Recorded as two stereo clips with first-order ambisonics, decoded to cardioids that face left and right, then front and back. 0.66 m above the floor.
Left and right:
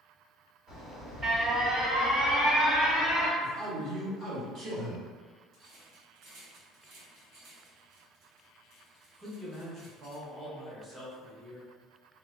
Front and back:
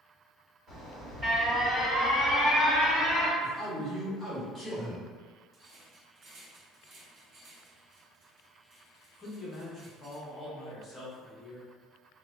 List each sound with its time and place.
0.7 s an alarm: 135° right, 1.8 m
3.4 s a man speaking: 90° right, 1.3 m
5.5 s a rattle: 135° right, 0.7 m
9.2 s a man speaking: 45° right, 0.7 m